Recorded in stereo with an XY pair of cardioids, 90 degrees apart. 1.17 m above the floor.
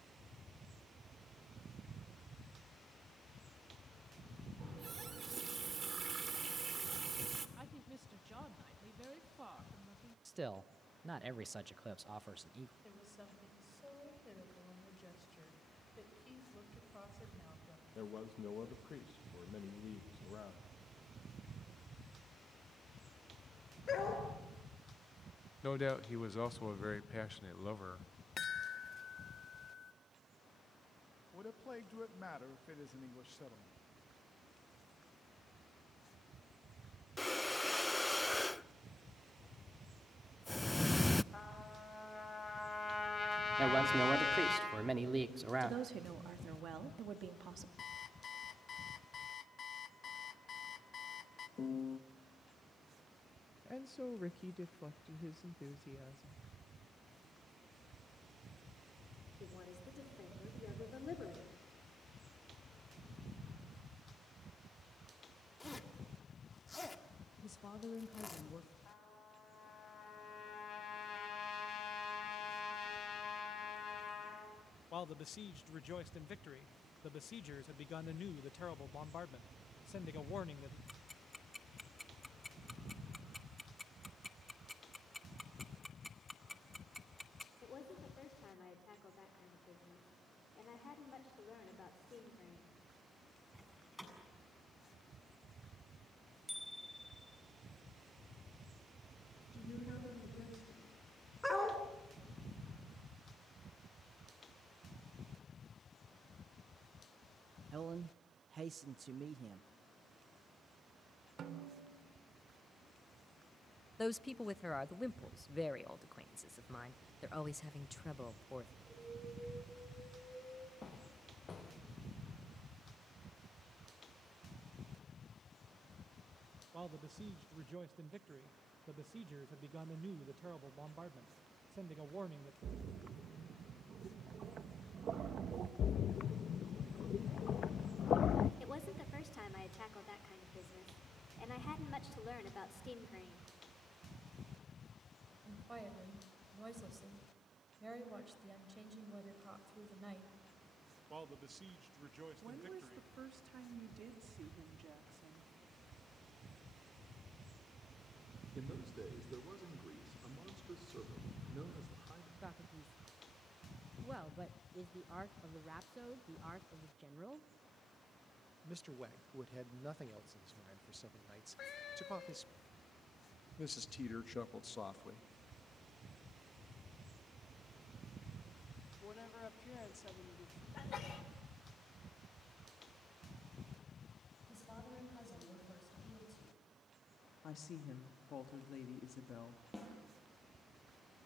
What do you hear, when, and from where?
4.6 s a running tap: 45° right, 2.5 m
7.6 s a woman speaking: 15° right, 1.4 m
10.2 s a man speaking: 25° right, 0.7 m
12.8 s a woman speaking: 15° left, 5.5 m
17.9 s a man speaking: 60° left, 1.6 m
23.9 s a dog barking: 60° left, 4.5 m
25.6 s a man speaking: 30° left, 0.7 m
28.4 s a chime: 55° left, 0.7 m
31.3 s a man speaking: 30° left, 1.2 m
37.2 s breathing: 15° left, 0.5 m
41.3 s a trumpet: 30° left, 5.5 m
43.6 s a man speaking: 20° right, 2 m
45.6 s a woman speaking: 70° right, 2 m
47.8 s an alarm clock: 55° left, 1.3 m
51.6 s a piano: 50° left, 1.3 m
53.6 s a woman speaking: 15° left, 0.6 m
59.4 s a woman speaking: 55° left, 3 m
65.6 s a zipper: 25° left, 2 m
67.4 s a woman speaking: 50° left, 1.4 m
68.8 s a trumpet: 65° left, 6 m
74.9 s a man speaking: 65° left, 0.5 m
80.9 s ticking: 15° left, 2 m
87.6 s a woman speaking: 55° left, 3 m
93.5 s a door slam: 5° right, 7 m
96.5 s a bicycle bell: 5° left, 5 m
99.5 s a woman speaking: 60° left, 10 m
101.4 s a dog barking: 10° left, 4 m
107.7 s a man speaking: 50° right, 0.5 m
111.4 s a snare drum: 60° right, 3 m
114.0 s a man speaking: 15° left, 0.7 m
118.9 s an alarm: 25° right, 5 m
120.8 s footsteps: 40° left, 5 m
126.7 s a man speaking: 30° right, 1.0 m
132.6 s a splash: 60° right, 1.7 m
135.8 s a splash: 65° left, 0.7 m
138.6 s a woman speaking: 35° left, 2.5 m
145.4 s a woman speaking: 20° right, 5 m
151.1 s a man speaking: 35° right, 1.1 m
152.4 s a woman speaking: 60° right, 2.5 m
158.6 s a man speaking: 35° right, 3 m
162.4 s a man speaking: 15° right, 0.7 m
168.6 s a man speaking: 5° right, 0.8 m
171.5 s a cat meowing: 70° left, 1.9 m
173.6 s a man speaking: 35° left, 1.6 m
179.0 s a woman speaking: 40° left, 2 m
180.7 s a sneeze: 65° left, 5.5 m
184.5 s a woman speaking: 10° left, 7.5 m
187.4 s a woman speaking: 70° left, 1.6 m
189.7 s a snare drum: 10° left, 9.5 m